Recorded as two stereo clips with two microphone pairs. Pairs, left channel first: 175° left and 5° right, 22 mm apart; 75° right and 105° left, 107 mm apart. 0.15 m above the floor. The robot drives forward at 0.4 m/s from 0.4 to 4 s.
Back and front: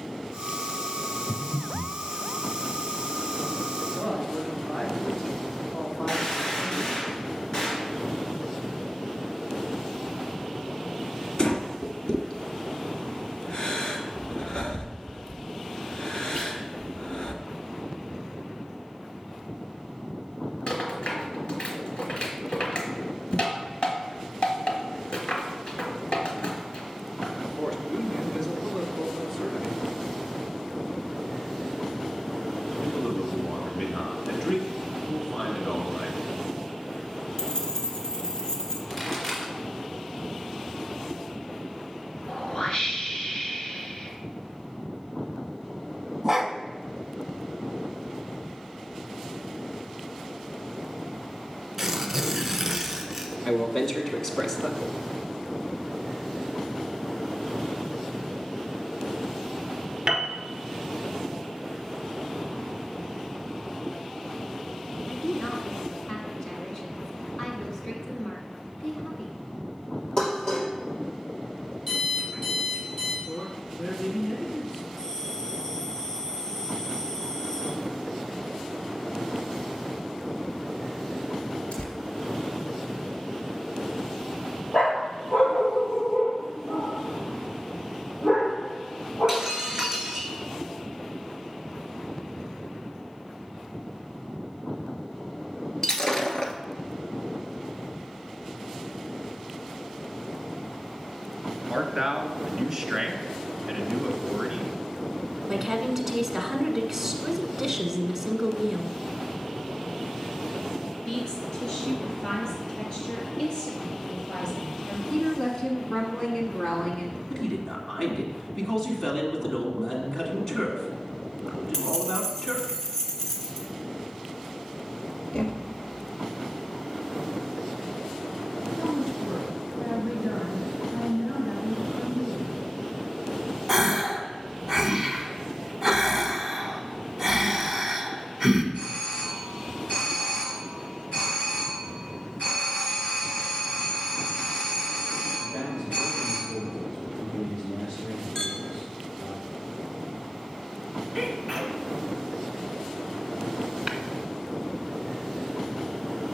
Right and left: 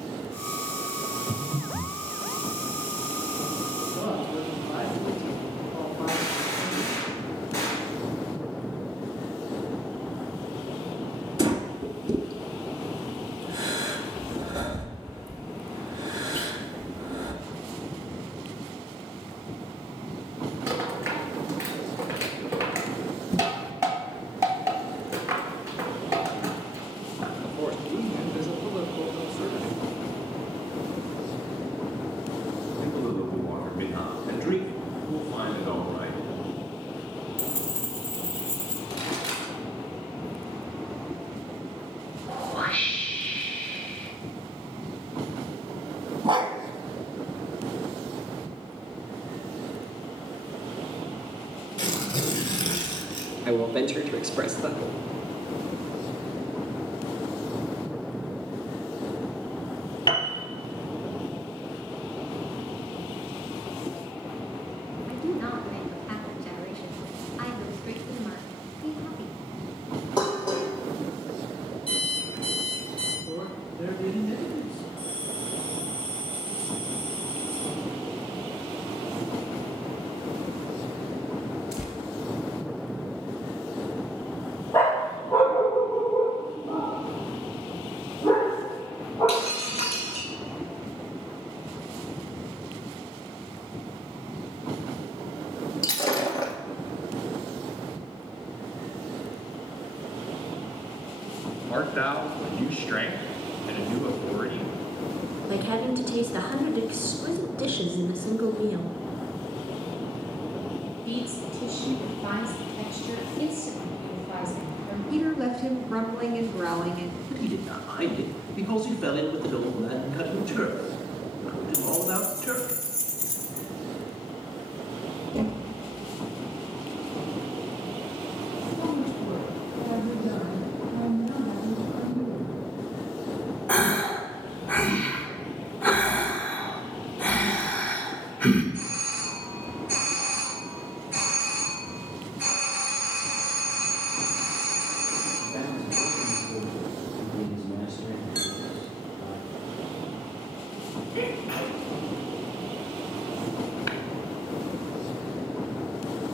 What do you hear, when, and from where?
1.3 s breathing: 140° left, 1.1 m; by 2.0 s 150° left, 1.2 m
3.9 s a man speaking: 130° right, 1.7 m; by 7.1 s 135° right, 1.8 m
6.1 s a gunshot: 130° right, 2 m
11.4 s breathing: 145° left, 1.3 m
16.3 s whispering: 130° right, 1.4 m
20.7 s a rattle: 160° left, 1.6 m
27.4 s a man speaking: straight behind, 1.1 m
32.8 s a man speaking: 130° right, 2 m
37.4 s keys jangling: 135° right, 1.3 m
38.9 s a pop: 110° right, 2.5 m
42.3 s a whoosh: 150° right, 1.5 m
46.2 s a dog barking: 70° left, 1.0 m
51.8 s tearing paper: 85° right, 1.2 m
53.5 s a man speaking: 170° left, 1.2 m
60.1 s a piano: 55° right, 1.2 m
65.1 s a woman speaking: 150° right, 1.8 m
70.2 s dishes clattering: 120° right, 3 m
71.9 s an alarm clock: 100° right, 4 m
73.2 s a man speaking: 140° right, 1.7 m
75.0 s a bell: 105° right, 2.5 m
81.7 s tearing paper: 175° right, 3 m
84.7 s a dog barking: 145° right, 1.4 m
89.3 s breaking glass: 65° right, 2.5 m
95.8 s breaking glass: 125° right, 1.0 m
101.7 s a man speaking: 30° right, 1.1 m
105.5 s a woman speaking: 55° left, 1.2 m
110.8 s a woman speaking: 140° right, 3 m
115.1 s a woman speaking: 175° right, 1.2 m
117.3 s a man speaking: 145° right, 1.6 m
121.7 s keys jangling: 115° right, 1.5 m
125.3 s a thud: 150° left, 1.0 m
128.8 s a woman speaking: 80° right, 3 m
133.7 s a gasp: 50° right, 0.9 m
138.7 s a doorbell: 175° left, 3 m
145.4 s a man speaking: 125° right, 2 m
148.3 s a clink: 115° right, 1.7 m
151.1 s a sneeze: 95° right, 2.0 m
153.9 s tapping: 45° right, 0.8 m